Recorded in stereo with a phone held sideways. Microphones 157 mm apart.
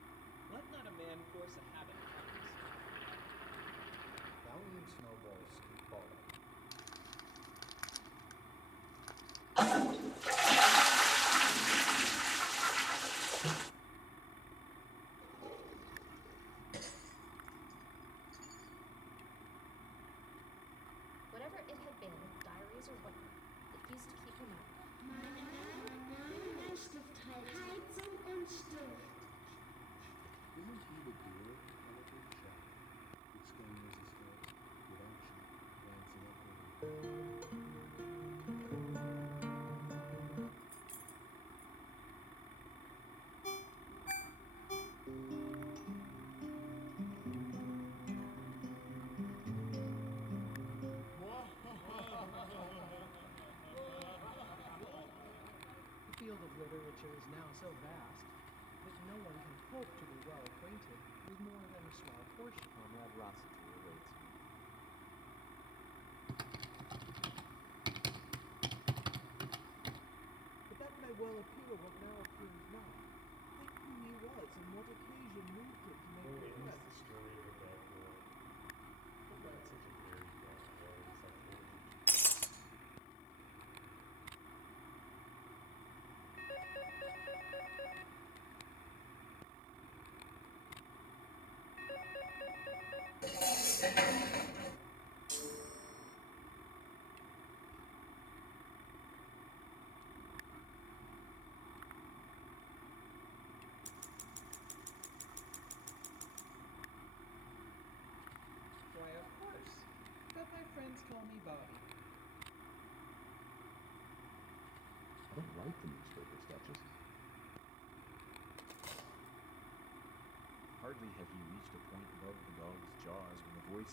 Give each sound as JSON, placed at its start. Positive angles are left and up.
{"t": 0.5, "sound": "a man speaking", "side_deg": -40, "distance_m": 1.6}
{"t": 1.9, "sound": "boiling", "side_deg": -25, "distance_m": 9.0}
{"t": 4.4, "sound": "a man speaking", "side_deg": 0, "distance_m": 4.0}
{"t": 6.7, "sound": "crumpling", "side_deg": 25, "distance_m": 0.8}
{"t": 9.6, "sound": "a toilet flushing", "side_deg": 0, "distance_m": 0.6}
{"t": 15.2, "sound": "a toilet flushing", "side_deg": -20, "distance_m": 2.5}
{"t": 16.7, "sound": "breaking glass", "side_deg": -75, "distance_m": 5.0}
{"t": 21.3, "sound": "a woman speaking", "side_deg": -5, "distance_m": 4.5}
{"t": 24.8, "sound": "a cupboard door", "side_deg": -5, "distance_m": 8.0}
{"t": 30.6, "sound": "a man speaking", "side_deg": 65, "distance_m": 1.8}
{"t": 36.8, "sound": "a guitar", "side_deg": -10, "distance_m": 0.9}
{"t": 40.6, "sound": "keys jangling", "side_deg": -60, "distance_m": 2.5}
{"t": 43.4, "sound": "a ringtone", "side_deg": 50, "distance_m": 0.5}
{"t": 45.1, "sound": "a guitar", "side_deg": -60, "distance_m": 5.0}
{"t": 51.1, "sound": "laughter", "side_deg": 35, "distance_m": 1.0}
{"t": 56.1, "sound": "a woman speaking", "side_deg": 5, "distance_m": 2.0}
{"t": 62.8, "sound": "a man speaking", "side_deg": 20, "distance_m": 1.3}
{"t": 66.3, "sound": "typing on a keyboard", "side_deg": -30, "distance_m": 0.9}
{"t": 70.7, "sound": "a woman speaking", "side_deg": 60, "distance_m": 1.1}
{"t": 76.2, "sound": "a man speaking", "side_deg": -50, "distance_m": 6.5}
{"t": 82.1, "sound": "breaking glass", "side_deg": 10, "distance_m": 2.0}
{"t": 86.4, "sound": "a phone ringing", "side_deg": 60, "distance_m": 0.8}
{"t": 93.2, "sound": "dishes clattering", "side_deg": 75, "distance_m": 0.8}
{"t": 95.3, "sound": "a chime", "side_deg": -55, "distance_m": 4.5}
{"t": 97.7, "sound": "whispering", "side_deg": -60, "distance_m": 9.5}
{"t": 103.8, "sound": "scissors", "side_deg": -50, "distance_m": 4.5}
{"t": 108.9, "sound": "a woman speaking", "side_deg": -70, "distance_m": 2.5}
{"t": 115.3, "sound": "a man speaking", "side_deg": -25, "distance_m": 1.3}
{"t": 118.6, "sound": "a crack", "side_deg": -15, "distance_m": 4.0}
{"t": 120.8, "sound": "a man speaking", "side_deg": -5, "distance_m": 1.2}